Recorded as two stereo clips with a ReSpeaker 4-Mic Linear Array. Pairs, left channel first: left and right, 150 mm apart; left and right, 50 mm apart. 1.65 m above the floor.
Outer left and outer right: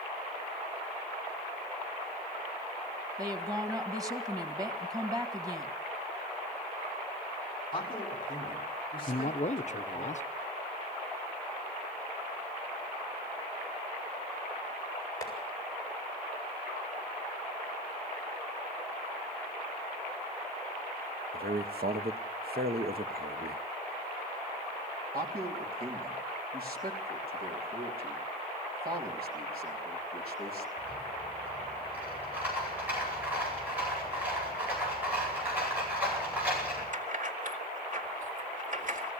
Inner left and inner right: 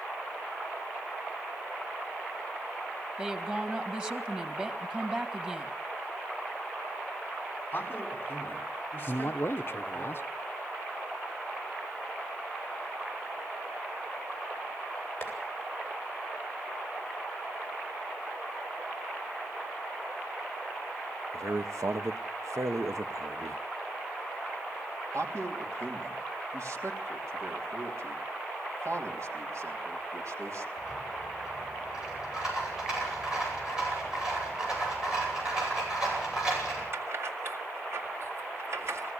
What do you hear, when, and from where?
3.2 s a woman speaking: 20° right (ahead or behind), 1.7 m
7.7 s a man speaking: 35° left (ahead or behind), 5.5 m
9.1 s a man speaking: 50° left (ahead or behind), 0.8 m
15.2 s tapping: 25° left (ahead or behind), 6.5 m
21.3 s a man speaking: 75° right (ahead or behind), 1.0 m
25.1 s a man speaking: 75° right (ahead or behind), 3 m
30.8 s a rattle: 10° right (ahead or behind), 9.5 m
36.9 s keys jangling: 55° right (ahead or behind), 2 m